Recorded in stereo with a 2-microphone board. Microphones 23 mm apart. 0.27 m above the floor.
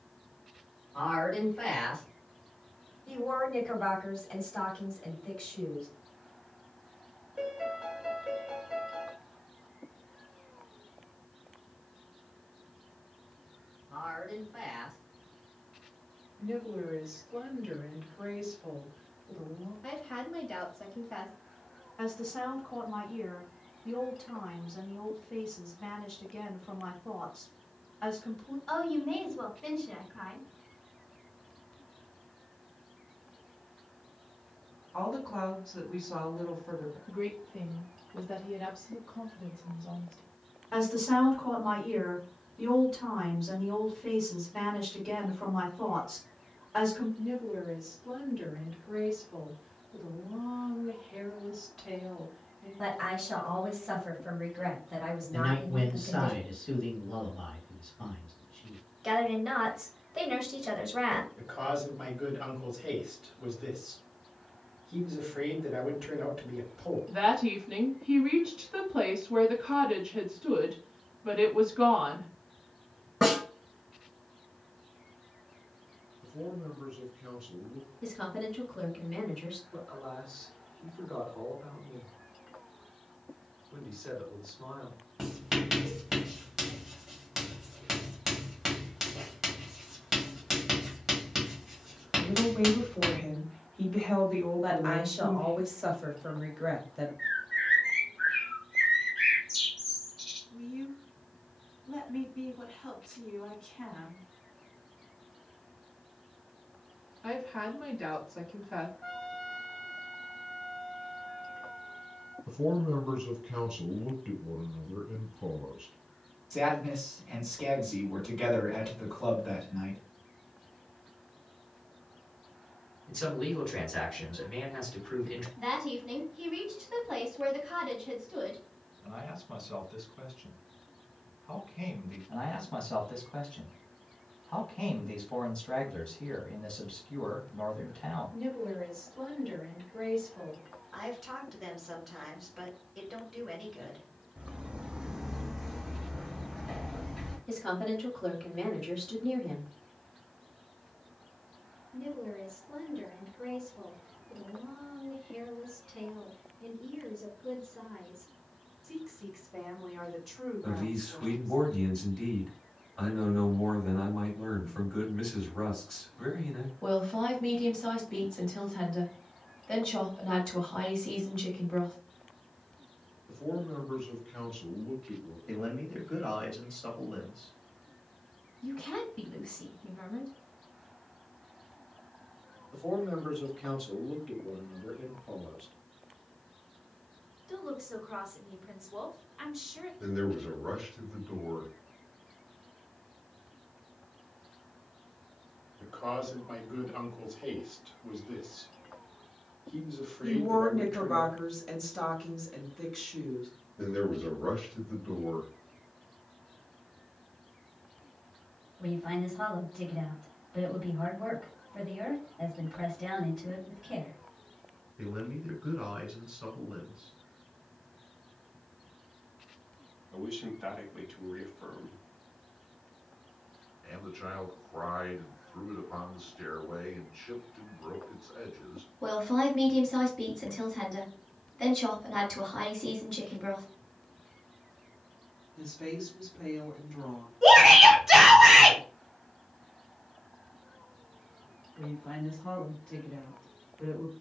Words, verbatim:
Hard and fast. He wore knickerbockers and stockings and thick shoes. Hard and fast. Nibbler is slender and graceful. I've had my doubts, I confess. As the sound caught my ear, the old times and the old faces vanished again from my thoughts. As complete. Oh, you may as well finish it, I cried. All the clouds that we saw a little further back. The great thing was that he had absolute confidence in his honesty. As the sound caught my ear, the old times and the old faces vanished again from my thoughts. As com- Nibbler is slender and graceful, with a long, hairless tail. But I shall always suffer from regret that I was the not in the night wind sighed a soothing lullaby through the spines of the sheep. Gathered in knots, they nursed each other's wrath. The cause of my good uncle's haste was this. He was afraid that I would turn out to be a poet. That evening he reached the place where the cottage had stood, but it was gone. Four members of council, his confidential clerk and managers, but alas, he forgot all about me. Wendy said it with a smile. A little way before him, he beheld the old woman. I shall always suffer from regret that. Will you let me be what help to you I can? I've had my doubts, I confess. The four members of council looked at one another and paused. Sadness and Skaggsy were together at the club that night. In some legal transactions, a man has to prove interest. That evening, he reached the place where the cottage had stood. And I asked myself this question. How came the... And I asked myself this question. How came these foreign stragglers here in this obscure northern town? Nibbler is slender and graceful. I've talked to them sometimes, but it don't do any good. His confidential clerk and manager stood near him. Nibbler is slender and graceful, with a long, hairless tail and ears of good size. Seek-Seek's family are the true... Of these Swedenborgians, indeed. I know no more than I might learn from good Missus Rusk's. Very nice. Boil five medium-sized beets until tender, then chop and add to a highly seasoned chicken broth. The four members of council looked at one. They lend me their good eyes and supple limbs. You can't be Lucy, he murmured. The four members of council looked at one another and paused. Don't look so cross at me, Prince Wolf. I'm sure... Then there was a rush to the door. The cause of my good uncle's haste was this. He was afraid... He wore knickerbockers and stockings and thick shoes. Then there was a rush to the door. When you find this hollow, dig it out. But it will be hard work, for the earth has been pressed down into it with care. They lend me their good eyes and supple limbs. I wish emphatically to reaffirm. And the child cried and threw it upon the stairway and chipped and broke its edges. Boil five medium-sized beets until tender, then chop and add to a highly seasoned chicken broth. His face was pale and drawn. What are you doing? When you find this hollow, take it out. But it will...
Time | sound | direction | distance
0.9 | a woman speaking | 30° left (ahead or behind) | 1.6 m
3.1 | a woman speaking | 45° left (ahead or behind) | 1.6 m
7.4 | a piano | 30° right (ahead or behind) | 0.7 m
13.9 | a woman speaking | 20° right (ahead or behind) | 1.3 m
16.4 | a woman speaking | 15° right (ahead or behind) | 1.3 m
19.8 | a woman speaking | 25° left (ahead or behind) | 1.3 m
22.0 | a woman speaking | 35° left (ahead or behind) | 1.1 m
28.7 | a woman speaking | 35° left (ahead or behind) | 1.9 m
34.9 | a woman speaking | 40° left (ahead or behind) | 2 m
37.1 | a woman speaking | 30° left (ahead or behind) | 1.1 m
40.7 | a woman speaking | 10° left (ahead or behind) | 1.6 m
47.2 | a woman speaking | 5° left (ahead or behind) | 1.8 m
52.8 | a woman speaking | 5° left (ahead or behind) | 1.4 m
55.3 | a man speaking | 35° left (ahead or behind) | 1.7 m
59.0 | a woman speaking | 20° right (ahead or behind) | 1.0 m
61.4 | a man speaking | 5° right (ahead or behind) | 1.8 m
67.1 | a woman speaking | 30° right (ahead or behind) | 1.1 m
73.2 | a snare drum | 10° right (ahead or behind) | 1.9 m
76.2 | a man speaking | 20° right (ahead or behind) | 1.3 m
78.0 | a woman speaking | 20° left (ahead or behind) | 1.4 m
79.7 | a man speaking | 30° left (ahead or behind) | 1.9 m
85.2 | writing | 10° right (ahead or behind) | 1.4 m
92.2 | a woman speaking | 30° left (ahead or behind) | 1.7 m
94.6 | a woman speaking | 15° right (ahead or behind) | 0.9 m
97.2 | a bird | 5° left (ahead or behind) | 1.6 m
100.5 | a woman speaking | 35° left (ahead or behind) | 1.4 m
107.2 | a woman speaking | 5° left (ahead or behind) | 1.6 m
109.0 | a trumpet | 30° left (ahead or behind) | 2 m
112.5 | a man speaking | 25° right (ahead or behind) | 1.1 m
116.5 | a man speaking | 5° left (ahead or behind) | 2.0 m
123.1 | a man speaking | 30° left (ahead or behind) | 2 m
125.6 | a woman speaking | 15° right (ahead or behind) | 1.3 m
129.0 | a man speaking | 10° right (ahead or behind) | 2.0 m
132.3 | a man speaking | 45° left (ahead or behind) | 1.6 m
138.3 | a woman speaking | 15° left (ahead or behind) | 1.3 m
140.9 | a woman speaking | centre (ahead or behind) | 1.2 m
144.4 | footsteps | 65° right (ahead or behind) | 0.6 m
147.5 | a woman speaking | 35° left (ahead or behind) | 1.4 m
151.9 | a woman speaking | 45° left (ahead or behind) | 1.9 m
158.8 | a woman speaking | centre (ahead or behind) | 1.0 m
160.6 | a man speaking | 35° left (ahead or behind) | 1.8 m
166.8 | a woman speaking | 40° left (ahead or behind) | 1.2 m
173.3 | a man speaking | 25° left (ahead or behind) | 0.9 m
175.5 | a man speaking | 30° left (ahead or behind) | 1.2 m
178.6 | a woman speaking | 45° left (ahead or behind) | 1.6 m
182.7 | a man speaking | 25° left (ahead or behind) | 1.2 m
187.5 | a woman speaking | 10° right (ahead or behind) | 1.9 m
190.0 | a man speaking | 10° right (ahead or behind) | 1.3 m
195.8 | a man speaking | 20° left (ahead or behind) | 1.9 m
200.2 | a woman speaking | 20° left (ahead or behind) | 1.1 m
203.8 | a man speaking | centre (ahead or behind) | 1.5 m
208.8 | a woman speaking | 10° left (ahead or behind) | 2 m
215.0 | a man speaking | 35° right (ahead or behind) | 1.0 m
220.1 | a man speaking | 10° right (ahead or behind) | 1.5 m
223.8 | a man speaking | 15° left (ahead or behind) | 2.0 m
229.0 | a woman speaking | 25° left (ahead or behind) | 1.7 m
235.6 | a woman speaking | 30° left (ahead or behind) | 1.5 m
237.4 | a shout | 20° right (ahead or behind) | 1.1 m
241.8 | a woman speaking | 35° left (ahead or behind) | 1.8 m